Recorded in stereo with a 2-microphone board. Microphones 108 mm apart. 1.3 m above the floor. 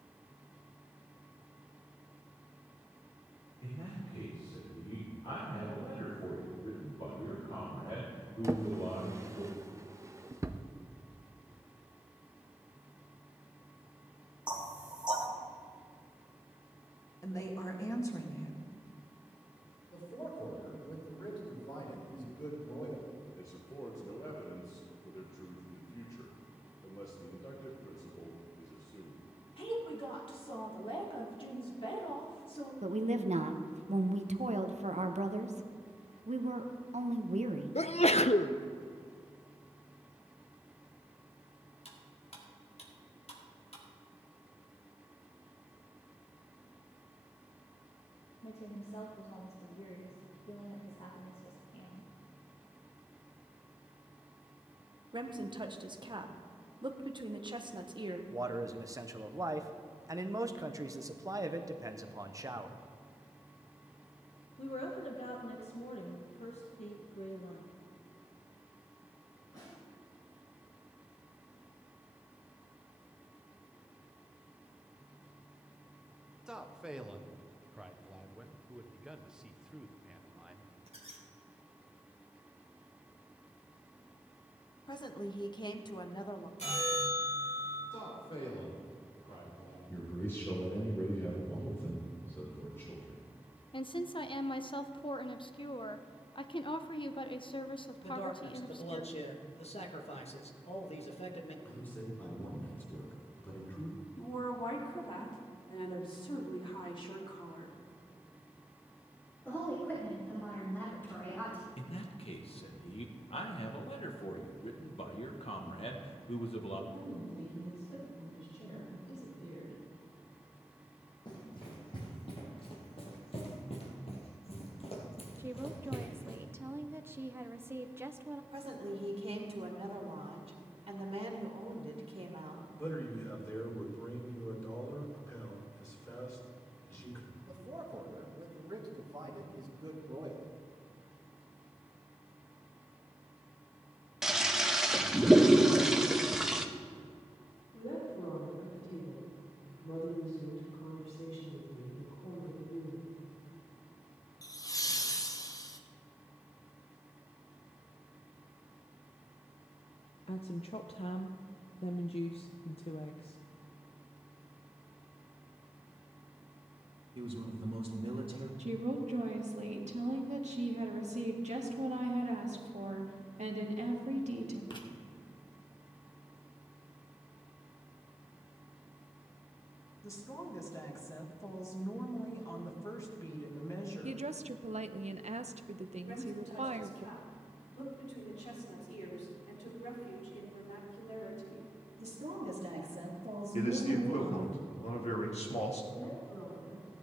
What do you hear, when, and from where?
3.6 s a man speaking: 55° left (ahead or behind), 3 m
8.4 s a drawer: 25° right (ahead or behind), 0.5 m
14.5 s knocking: 10° right (ahead or behind), 2.5 m
17.2 s a woman speaking: 25° left (ahead or behind), 1.8 m
19.9 s a man speaking: 45° left (ahead or behind), 5.5 m
23.3 s a man speaking: 25° left (ahead or behind), 1.4 m
29.6 s a woman speaking: 50° left (ahead or behind), 3 m
32.8 s a woman speaking: 80° right, 0.8 m
37.8 s a sneeze: 65° left (ahead or behind), 0.5 m
41.9 s cutlery clinking: 60° left (ahead or behind), 1.8 m
48.4 s a woman speaking: 60° left (ahead or behind), 1.5 m
55.1 s a woman speaking: 45° right (ahead or behind), 1.1 m
58.3 s a man speaking: 30° right (ahead or behind), 0.8 m
64.6 s a woman speaking: 70° left (ahead or behind), 1.1 m
69.5 s a snare drum: 35° left (ahead or behind), 5 m
76.5 s a man speaking: 5° right (ahead or behind), 0.9 m
80.9 s a squeak: 65° right (ahead or behind), 1.9 m
84.9 s a woman speaking: 40° left (ahead or behind), 0.9 m
86.6 s a bell: 85° left, 4.5 m
87.9 s a man speaking: 55° left (ahead or behind), 3.5 m
89.9 s a man speaking: 25° left (ahead or behind), 4.5 m
93.7 s a woman speaking: 45° left (ahead or behind), 0.6 m
98.0 s a man speaking: 65° left (ahead or behind), 1.4 m
101.7 s a man speaking: 20° left (ahead or behind), 4 m
104.2 s a woman speaking: 45° left (ahead or behind), 2.5 m
109.5 s a woman speaking: 20° left (ahead or behind), 4 m
111.8 s a man speaking: 60° left (ahead or behind), 1.3 m
116.9 s a woman speaking: 80° left, 5 m
121.2 s running footsteps: 40° left (ahead or behind), 4 m; by 126.4 s 50° left (ahead or behind), 2.5 m
125.4 s a woman speaking: 20° right (ahead or behind), 0.6 m
128.5 s a woman speaking: 60° right (ahead or behind), 2.0 m
132.8 s a man speaking: 30° left (ahead or behind), 3.5 m
137.5 s a man speaking: 35° right (ahead or behind), 1.9 m
144.2 s a toilet flushing: 5° right (ahead or behind), 0.9 m
147.7 s a woman speaking: 60° left (ahead or behind), 3 m
154.4 s laughter: 30° left (ahead or behind), 0.7 m
160.3 s a woman speaking: 55° left (ahead or behind), 0.5 m
167.2 s a man speaking: 50° right (ahead or behind), 2 m
168.6 s a woman speaking: 85° right, 1.9 m
174.7 s writing: 40° left (ahead or behind), 1.4 m
180.0 s a woman speaking: 25° left (ahead or behind), 1.8 m
184.0 s a woman speaking: 75° right (ahead or behind), 0.6 m
186.1 s a woman speaking: 85° left, 4.5 m
192.0 s a woman speaking: 80° right, 2 m
193.5 s a man speaking: 70° left (ahead or behind), 2 m
195.9 s a woman speaking: 30° left (ahead or behind), 4.5 m